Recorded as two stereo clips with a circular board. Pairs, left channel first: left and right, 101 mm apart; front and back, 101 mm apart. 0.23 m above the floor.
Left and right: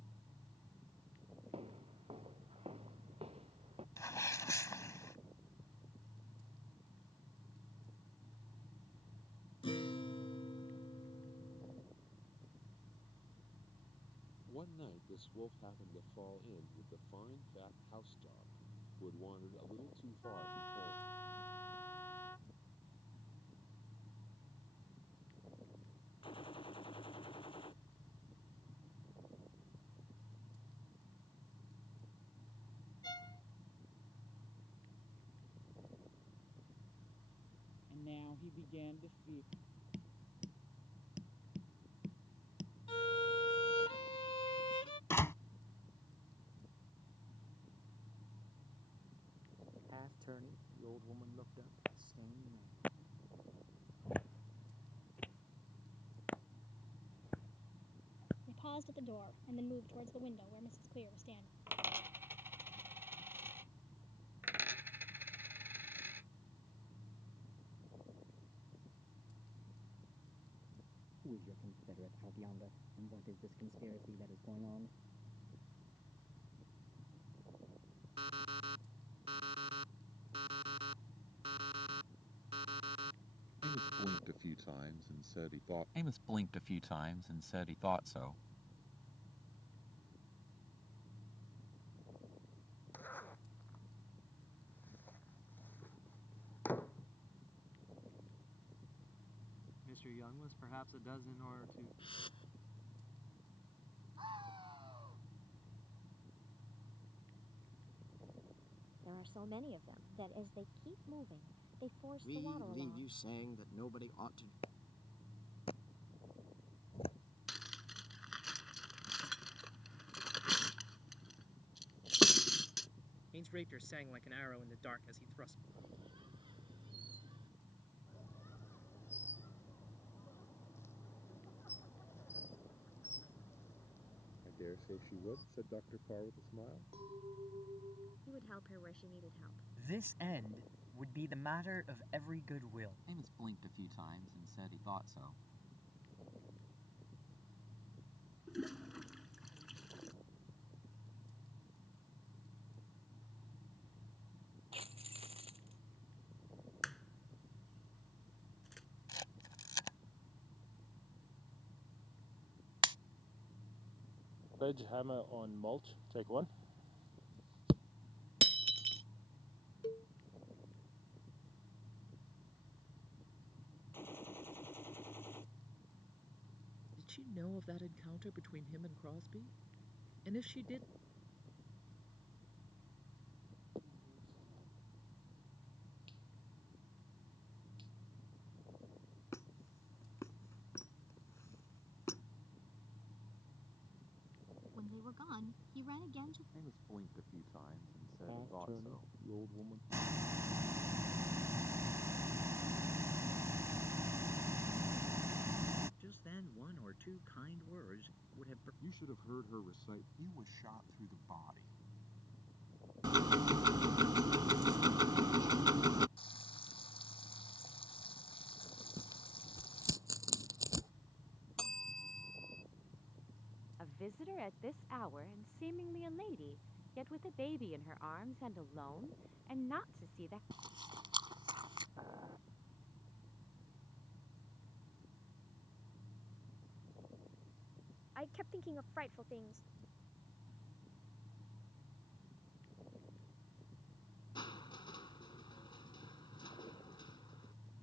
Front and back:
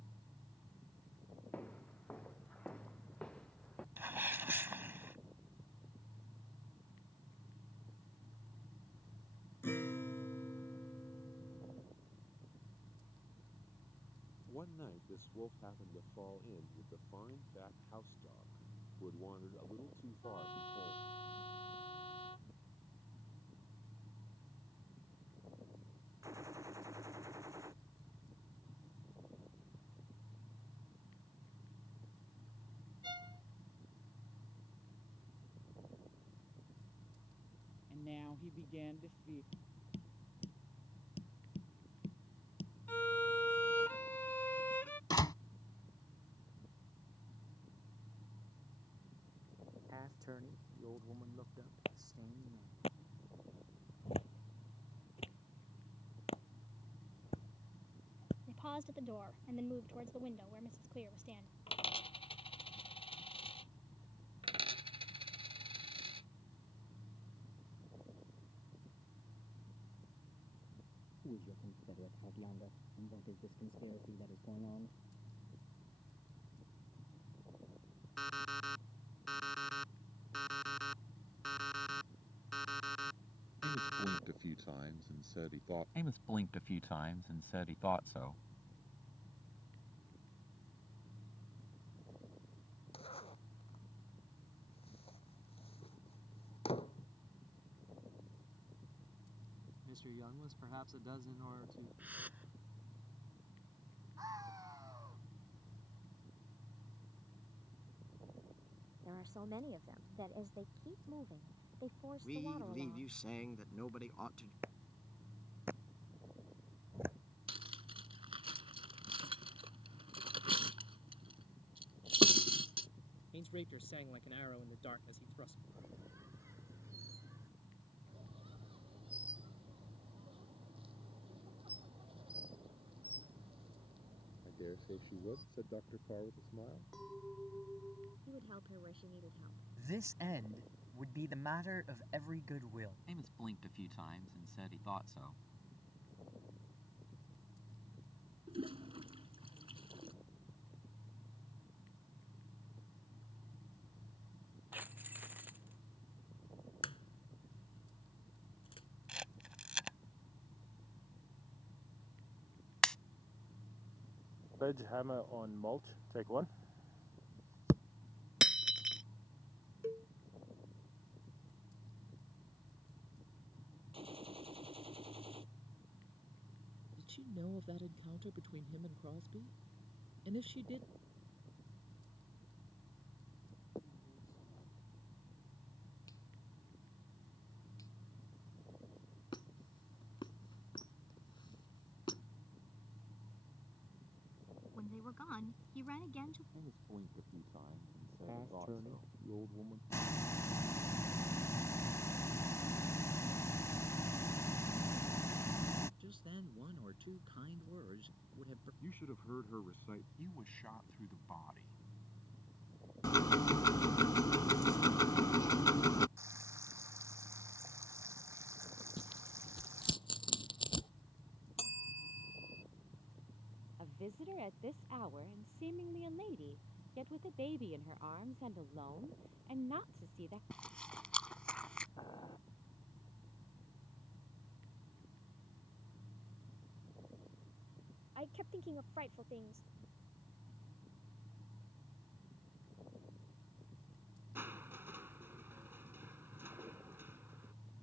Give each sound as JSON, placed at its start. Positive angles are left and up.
{"t": 1.5, "sound": "footsteps", "azimuth_deg": -75}
{"t": 4.0, "sound": "a sneeze", "azimuth_deg": 125}
{"t": 9.6, "sound": "a guitar", "azimuth_deg": 65}
{"t": 14.5, "sound": "a man speaking", "azimuth_deg": 65}
{"t": 20.2, "sound": "a trumpet", "azimuth_deg": 20}
{"t": 26.2, "sound": "a gunshot", "azimuth_deg": 120}
{"t": 33.0, "sound": "a violin", "azimuth_deg": 135}
{"t": 37.9, "sound": "a woman speaking", "azimuth_deg": 85}
{"t": 39.5, "sound": "tapping", "azimuth_deg": -10}
{"t": 42.9, "sound": "a violin", "azimuth_deg": 70}
{"t": 45.1, "sound": "a door slam", "azimuth_deg": 35}
{"t": 49.9, "sound": "a man speaking", "azimuth_deg": -130}
{"t": 51.9, "sound": "a clap", "azimuth_deg": 15}
{"t": 58.5, "sound": "a woman speaking", "azimuth_deg": 100}
{"t": 61.7, "sound": "a dropped coin", "azimuth_deg": -25}
{"t": 64.4, "sound": "a dropped coin", "azimuth_deg": -160}
{"t": 71.2, "sound": "a man speaking", "azimuth_deg": -30}
{"t": 78.2, "sound": "an alarm clock", "azimuth_deg": -85}
{"t": 83.6, "sound": "a man speaking", "azimuth_deg": -135}
{"t": 86.0, "sound": "a man speaking", "azimuth_deg": 0}
{"t": 92.9, "sound": "a zipper", "azimuth_deg": 20}
{"t": 99.8, "sound": "a man speaking", "azimuth_deg": 155}
{"t": 102.0, "sound": "a whoosh", "azimuth_deg": 110}
{"t": 104.2, "sound": "a scream", "azimuth_deg": -125}
{"t": 109.0, "sound": "a woman speaking", "azimuth_deg": -130}
{"t": 112.2, "sound": "a man speaking", "azimuth_deg": 80}
{"t": 114.6, "sound": "a clap", "azimuth_deg": 110}
{"t": 117.5, "sound": "cutlery clinking", "azimuth_deg": 180}
{"t": 123.3, "sound": "a man speaking", "azimuth_deg": 5}
{"t": 125.7, "sound": "a squeak", "azimuth_deg": -120}
{"t": 128.1, "sound": "a squeak", "azimuth_deg": 155}
{"t": 134.4, "sound": "a man speaking", "azimuth_deg": 40}
{"t": 136.9, "sound": "a clink", "azimuth_deg": -85}
{"t": 138.3, "sound": "a woman speaking", "azimuth_deg": 170}
{"t": 139.8, "sound": "a man speaking", "azimuth_deg": -145}
{"t": 143.1, "sound": "a man speaking", "azimuth_deg": -80}
{"t": 148.5, "sound": "a toilet flushing", "azimuth_deg": 180}
{"t": 154.7, "sound": "keys jangling", "azimuth_deg": -110}
{"t": 156.8, "sound": "a crack", "azimuth_deg": 0}
{"t": 159.1, "sound": "a camera shutter", "azimuth_deg": 105}
{"t": 162.8, "sound": "a pop", "azimuth_deg": -80}
{"t": 164.6, "sound": "hammering", "azimuth_deg": -115}
{"t": 168.4, "sound": "breaking glass", "azimuth_deg": -100}
{"t": 169.8, "sound": "a cowbell", "azimuth_deg": 120}
{"t": 173.9, "sound": "a gunshot", "azimuth_deg": 155}
{"t": 177.0, "sound": "a woman speaking", "azimuth_deg": -170}
{"t": 183.8, "sound": "a finger snap", "azimuth_deg": -55}
{"t": 189.3, "sound": "a squeak", "azimuth_deg": 30}
{"t": 194.8, "sound": "a woman speaking", "azimuth_deg": -75}
{"t": 196.5, "sound": "a man speaking", "azimuth_deg": 180}
{"t": 198.2, "sound": "a man speaking", "azimuth_deg": -120}
{"t": 199.9, "sound": "a hiss", "azimuth_deg": -45}
{"t": 206.0, "sound": "a man speaking", "azimuth_deg": 155}
{"t": 208.8, "sound": "a man speaking", "azimuth_deg": 65}
{"t": 210.2, "sound": "a man speaking", "azimuth_deg": -70}
{"t": 213.0, "sound": "ticking", "azimuth_deg": -50}
{"t": 216.2, "sound": "frying", "azimuth_deg": 115}
{"t": 219.0, "sound": "tearing paper", "azimuth_deg": -35}
{"t": 221.6, "sound": "a bell", "azimuth_deg": 5}
{"t": 223.8, "sound": "a woman speaking", "azimuth_deg": 175}
{"t": 230.5, "sound": "chewing", "azimuth_deg": -80}
{"t": 232.0, "sound": "boiling", "azimuth_deg": -40}
{"t": 238.2, "sound": "a woman speaking", "azimuth_deg": -175}
{"t": 244.3, "sound": "crushing", "azimuth_deg": 115}